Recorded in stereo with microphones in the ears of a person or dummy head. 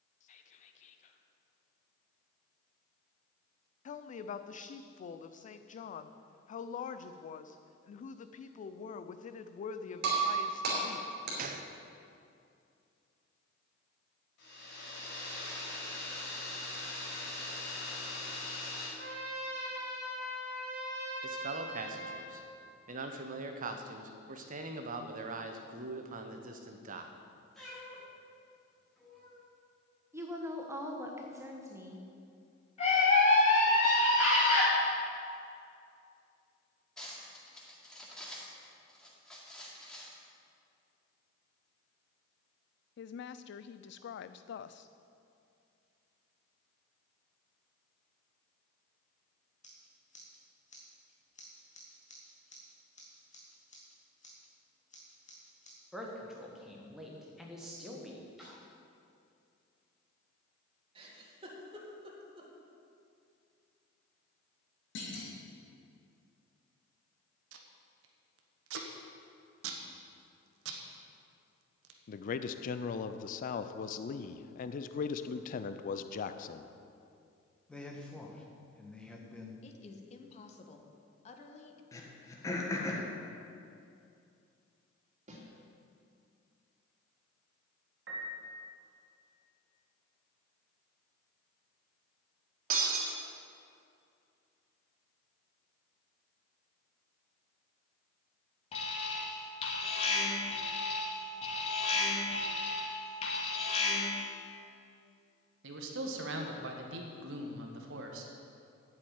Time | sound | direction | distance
0.2 | whispering | 45° left (ahead or behind) | 1.3 m
3.9 | a woman speaking | 45° left (ahead or behind) | 0.6 m
10.0 | breaking glass | 55° right (ahead or behind) | 3 m
11.4 | a gunshot | 55° right (ahead or behind) | 0.8 m
14.4 | a hair dryer | 65° left (ahead or behind) | 4.5 m
19.0 | a trumpet | 50° right (ahead or behind) | 3 m
21.2 | a man speaking | 45° right (ahead or behind) | 0.9 m
27.6 | a cat meowing | 5° left (ahead or behind) | 3 m
30.1 | a woman speaking | 15° right (ahead or behind) | 1.1 m
32.8 | a scream | 40° left (ahead or behind) | 4.5 m
37.0 | cutlery clinking | centre (ahead or behind) | 2 m
43.0 | a woman speaking | 65° left (ahead or behind) | 0.5 m
49.6 | scissors | 40° left (ahead or behind) | 1.4 m
55.9 | a man speaking | centre (ahead or behind) | 1.6 m
58.4 | a splash | centre (ahead or behind) | 3 m
61.0 | a giggle | 35° right (ahead or behind) | 2 m
65.0 | a clunk | 70° left (ahead or behind) | 2 m
67.5 | tape being pulled | 75° right (ahead or behind) | 1.2 m
72.1 | a man speaking | 50° left (ahead or behind) | 0.7 m
77.7 | a man speaking | 5° left (ahead or behind) | 1.6 m
79.6 | a woman speaking | 40° left (ahead or behind) | 1.4 m
81.9 | throat clearing | 15° left (ahead or behind) | 1.8 m
85.3 | a snare drum | 45° right (ahead or behind) | 2.5 m
88.1 | a piano | 60° right (ahead or behind) | 1.8 m
92.7 | breaking glass | 55° right (ahead or behind) | 2.5 m
98.7 | an alarm | 35° left (ahead or behind) | 2.5 m
105.6 | a man speaking | 80° right | 1.5 m